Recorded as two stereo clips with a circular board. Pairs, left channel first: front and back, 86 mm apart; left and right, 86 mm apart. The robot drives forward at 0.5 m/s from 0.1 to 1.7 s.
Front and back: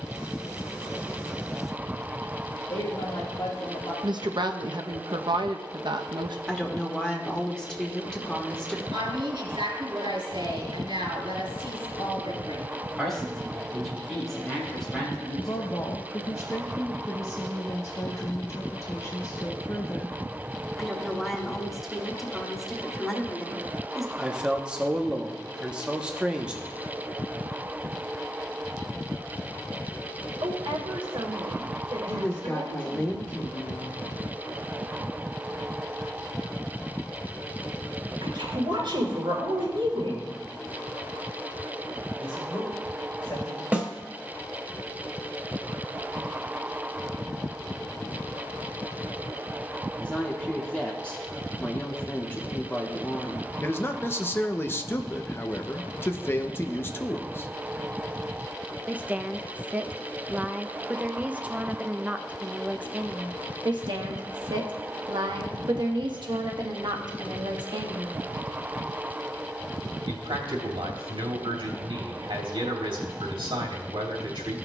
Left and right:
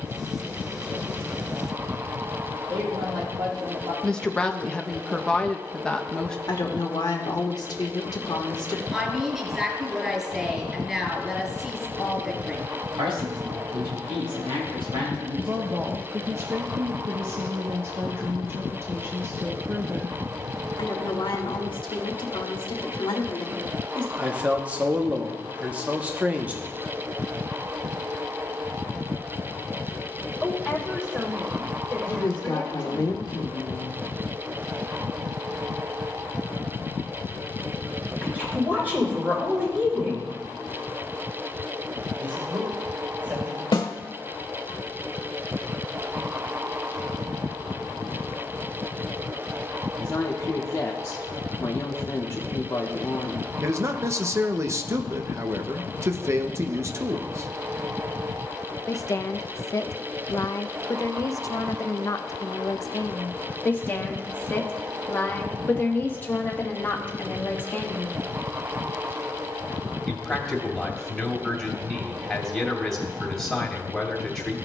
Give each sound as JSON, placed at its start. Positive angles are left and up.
{"t": 2.7, "sound": "a woman speaking", "azimuth_deg": -50, "distance_m": 1.4}
{"t": 4.0, "sound": "a woman speaking", "azimuth_deg": 170, "distance_m": 0.7}
{"t": 6.5, "sound": "a woman speaking", "azimuth_deg": 75, "distance_m": 1.2}
{"t": 8.9, "sound": "a woman speaking", "azimuth_deg": -175, "distance_m": 4.0}
{"t": 12.9, "sound": "a man speaking", "azimuth_deg": -90, "distance_m": 4.0}
{"t": 15.4, "sound": "a woman speaking", "azimuth_deg": -40, "distance_m": 0.9}
{"t": 20.8, "sound": "a woman speaking", "azimuth_deg": 90, "distance_m": 1.6}
{"t": 24.2, "sound": "a man speaking", "azimuth_deg": -125, "distance_m": 0.7}
{"t": 30.4, "sound": "a woman speaking", "azimuth_deg": -170, "distance_m": 3.0}
{"t": 32.1, "sound": "a woman speaking", "azimuth_deg": 70, "distance_m": 1.8}
{"t": 38.2, "sound": "a woman speaking", "azimuth_deg": -160, "distance_m": 3.5}
{"t": 42.2, "sound": "a man speaking", "azimuth_deg": -35, "distance_m": 3.5}
{"t": 43.7, "sound": "a snare drum", "azimuth_deg": 110, "distance_m": 1.6}
{"t": 50.0, "sound": "a woman speaking", "azimuth_deg": 60, "distance_m": 1.0}
{"t": 53.6, "sound": "a man speaking", "azimuth_deg": -50, "distance_m": 0.6}
{"t": 58.9, "sound": "a woman speaking", "azimuth_deg": 115, "distance_m": 0.5}
{"t": 63.6, "sound": "a woman speaking", "azimuth_deg": 155, "distance_m": 1.3}
{"t": 70.1, "sound": "a man speaking", "azimuth_deg": 175, "distance_m": 2.5}